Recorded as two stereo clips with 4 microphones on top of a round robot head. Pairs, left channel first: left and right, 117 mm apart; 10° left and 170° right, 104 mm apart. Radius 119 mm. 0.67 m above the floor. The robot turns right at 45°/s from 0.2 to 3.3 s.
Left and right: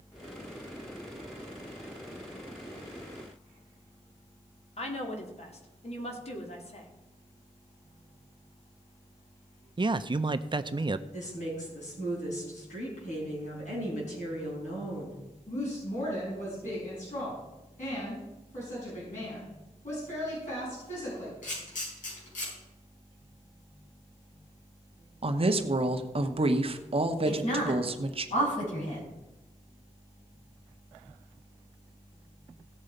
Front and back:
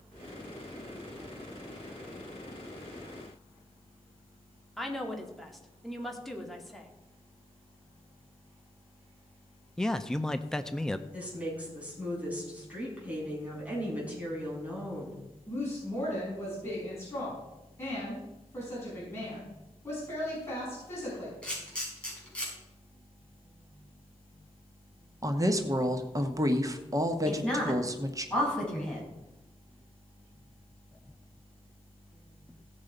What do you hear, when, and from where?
4.8 s a woman speaking: 100° left, 2 m
9.8 s a man speaking: 70° right, 0.6 m
11.1 s a woman speaking: 115° left, 5.5 m
15.5 s a woman speaking: 75° left, 5.5 m
21.4 s a camera shutter: 90° left, 6.5 m
25.2 s a woman speaking: 115° right, 1.0 m
27.2 s a woman speaking: 95° left, 6.5 m